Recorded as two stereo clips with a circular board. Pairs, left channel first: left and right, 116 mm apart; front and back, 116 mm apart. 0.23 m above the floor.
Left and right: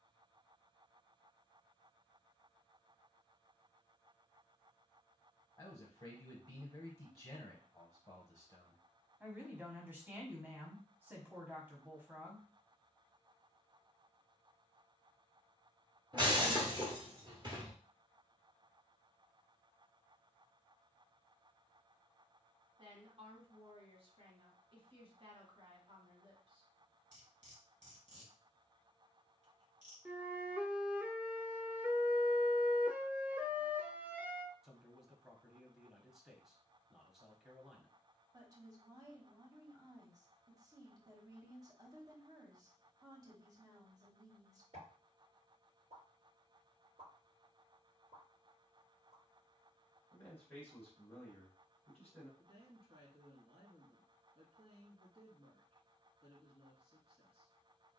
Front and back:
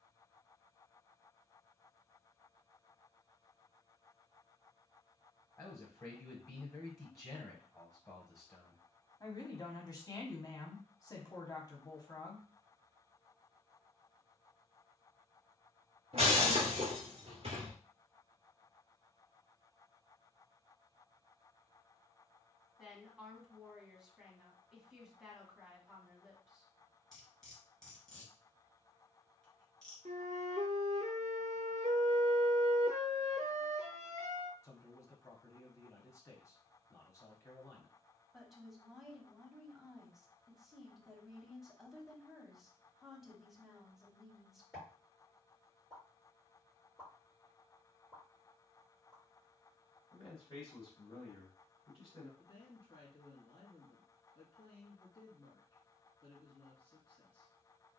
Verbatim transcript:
I was afraid you had been a very degenerate, Osbaldistone. I really don't understand you, ma'am, said poor Doctor Bullfrog. Then armed warriors sprang up, a fierce battle cry upon their lips. Sumter was the property of the United States, not of South Carolina. But to his wide, wandering eyes, it seemed that a radiance other than hers haunted these mounds of leaping spring. The man's face was familiar. Would you stand up? The band tried to enliven them by playing the Dead March, but it was not a success.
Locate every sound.
5.6 s a man speaking: 45° left, 1.1 m
9.2 s a woman speaking: 25° right, 1.2 m
16.1 s breaking glass: 140° right, 1.9 m
22.8 s a woman speaking: 95° right, 1.5 m
27.1 s cutlery clinking: 85° right, 2.5 m
30.1 s a flute: 165° right, 0.6 m
34.6 s a man speaking: 5° right, 1.1 m
38.3 s a woman speaking: 95° right, 1.4 m
44.7 s a pop: 85° right, 3 m
50.1 s a man speaking: 15° left, 1.5 m
52.4 s a woman speaking: 45° right, 2 m